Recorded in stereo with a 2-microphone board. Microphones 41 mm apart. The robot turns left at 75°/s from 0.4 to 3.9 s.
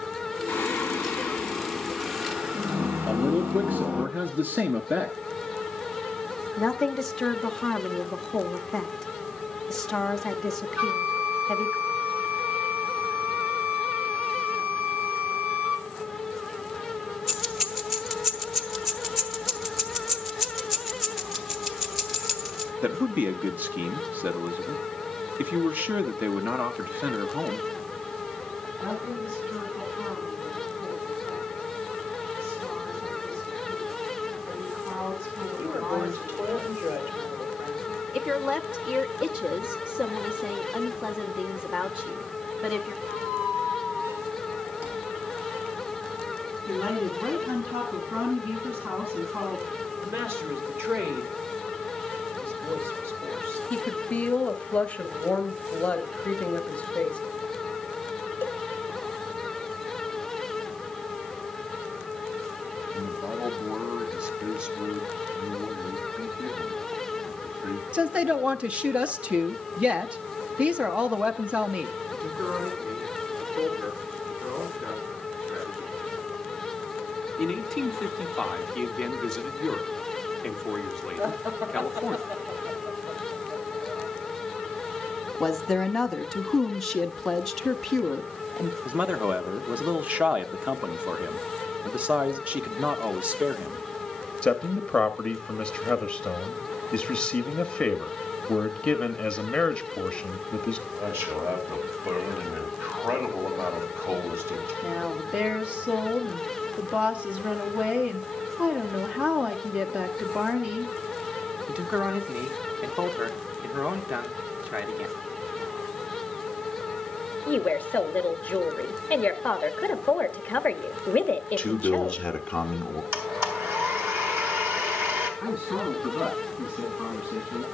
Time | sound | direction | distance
0.5 | singing | 115° left | 1.0 m
3.1 | a man speaking | 25° right | 0.7 m
6.6 | a woman speaking | 10° left (ahead or behind) | 0.8 m
10.8 | a flute | 60° right (ahead or behind) | 2.0 m
17.3 | keys jangling | 5° right (ahead or behind) | 0.9 m
22.8 | a man speaking | 45° right (ahead or behind) | 0.7 m
28.8 | a woman speaking | 45° right (ahead or behind) | 5 m
35.6 | a woman speaking | 65° right (ahead or behind) | 2.5 m
38.1 | a woman speaking | 20° right (ahead or behind) | 1.0 m
43.0 | a squeak | 55° right (ahead or behind) | 1.1 m
46.7 | a woman speaking | 65° right (ahead or behind) | 5 m
50.0 | a man speaking | 70° right (ahead or behind) | 2 m
53.7 | a woman speaking | 30° left (ahead or behind) | 1.0 m
58.4 | a cowbell | 45° left (ahead or behind) | 0.9 m
62.9 | a man speaking | 30° right (ahead or behind) | 1.4 m
67.9 | a woman speaking | 30° right (ahead or behind) | 0.6 m
72.1 | a man speaking | 60° right (ahead or behind) | 6 m
77.4 | a man speaking | 5° left (ahead or behind) | 1.0 m
81.2 | laughter | 65° right (ahead or behind) | 1.5 m
85.4 | a woman speaking | 5° left (ahead or behind) | 1.1 m
88.8 | a man speaking | 35° right (ahead or behind) | 0.6 m
94.4 | a man speaking | 20° left (ahead or behind) | 0.8 m
100.9 | a man speaking | 70° right (ahead or behind) | 3 m
104.8 | a woman speaking | 25° right (ahead or behind) | 1.2 m
111.7 | a man speaking | 35° right (ahead or behind) | 0.8 m
117.5 | a woman speaking | 40° left (ahead or behind) | 0.8 m
121.6 | a man speaking | 15° left (ahead or behind) | 0.9 m
123.1 | a blender | 75° right (ahead or behind) | 1.9 m
125.4 | a man speaking | 30° right (ahead or behind) | 5.5 m